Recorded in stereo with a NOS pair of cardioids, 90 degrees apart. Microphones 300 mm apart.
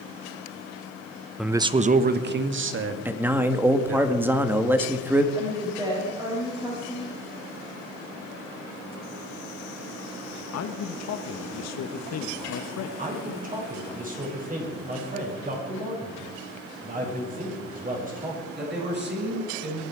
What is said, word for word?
When this was over, the king said, At nine, old Parvenzano let me through. I've been talking about this sort of thing with my friend. I've been talking about this sort of thing with my friend, Doctor Martin. And I've been thinking as well as talking. That they were seen in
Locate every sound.
1.4 s a man speaking: straight ahead, 0.8 m; by 4.0 s 50° right, 3.5 m
3.0 s a man speaking: 5° right, 1.9 m
5.3 s a woman speaking: 15° right, 5 m
10.5 s a man speaking: 60° left, 1.4 m
13.0 s a man speaking: 25° right, 6.5 m
18.6 s a man speaking: 35° right, 8.5 m